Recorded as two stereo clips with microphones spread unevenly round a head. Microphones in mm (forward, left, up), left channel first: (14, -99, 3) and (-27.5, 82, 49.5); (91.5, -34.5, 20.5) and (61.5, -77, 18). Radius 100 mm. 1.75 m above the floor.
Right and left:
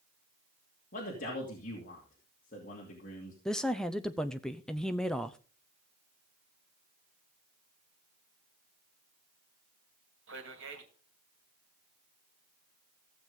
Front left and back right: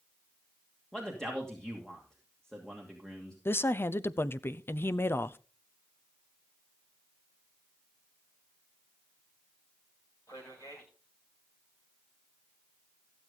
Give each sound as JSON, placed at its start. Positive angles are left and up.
{"t": 0.9, "sound": "a man speaking", "azimuth_deg": -25, "distance_m": 2.5}
{"t": 3.5, "sound": "a woman speaking", "azimuth_deg": 15, "distance_m": 0.7}
{"t": 10.3, "sound": "a man speaking", "azimuth_deg": 120, "distance_m": 2.5}